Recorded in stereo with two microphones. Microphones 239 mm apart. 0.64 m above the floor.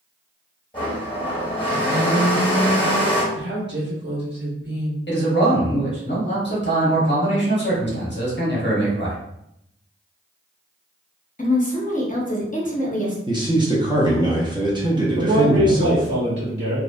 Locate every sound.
0.7 s a blender: 20° left (ahead or behind), 0.8 m
3.3 s a woman speaking: 45° right (ahead or behind), 1.4 m
5.1 s a man speaking: 50° left (ahead or behind), 0.9 m
11.4 s a woman speaking: 35° left (ahead or behind), 0.6 m
13.3 s a man speaking: 20° right (ahead or behind), 0.6 m
15.2 s a man speaking: 25° right (ahead or behind), 1.5 m